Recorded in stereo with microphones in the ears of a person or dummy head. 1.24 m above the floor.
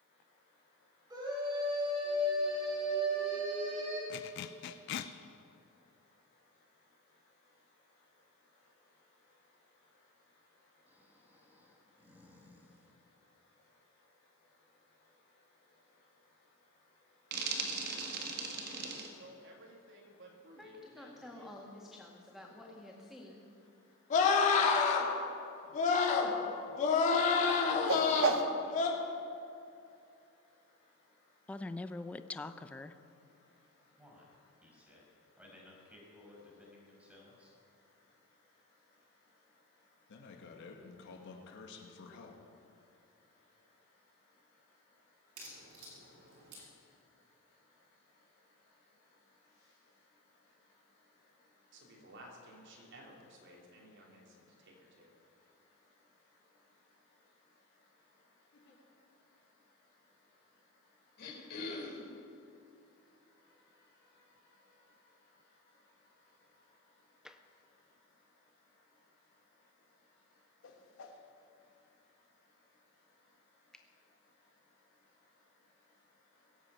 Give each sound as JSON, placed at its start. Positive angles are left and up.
{"t": 1.1, "sound": "a scream", "side_deg": -25, "distance_m": 6.0}
{"t": 4.1, "sound": "a zipper", "side_deg": 60, "distance_m": 0.6}
{"t": 10.9, "sound": "snoring", "side_deg": -10, "distance_m": 2.5}
{"t": 17.3, "sound": "frying", "side_deg": -60, "distance_m": 1.9}
{"t": 19.2, "sound": "a man speaking", "side_deg": -75, "distance_m": 2.5}
{"t": 20.6, "sound": "a woman speaking", "side_deg": 0, "distance_m": 1.9}
{"t": 24.1, "sound": "a scream", "side_deg": 45, "distance_m": 3.5}
{"t": 27.9, "sound": "a whoosh", "side_deg": -80, "distance_m": 0.8}
{"t": 31.5, "sound": "a woman speaking", "side_deg": 5, "distance_m": 0.6}
{"t": 34.0, "sound": "a man speaking", "side_deg": -10, "distance_m": 6.0}
{"t": 40.1, "sound": "a man speaking", "side_deg": 70, "distance_m": 2.5}
{"t": 45.4, "sound": "a crack", "side_deg": -55, "distance_m": 2.5}
{"t": 51.7, "sound": "a man speaking", "side_deg": -75, "distance_m": 3.0}
{"t": 58.5, "sound": "a giggle", "side_deg": 70, "distance_m": 6.5}
{"t": 61.2, "sound": "throat clearing", "side_deg": 60, "distance_m": 4.0}
{"t": 67.2, "sound": "tapping", "side_deg": -5, "distance_m": 0.6}
{"t": 70.6, "sound": "a whoosh", "side_deg": 70, "distance_m": 1.5}
{"t": 73.7, "sound": "a finger snap", "side_deg": 5, "distance_m": 0.5}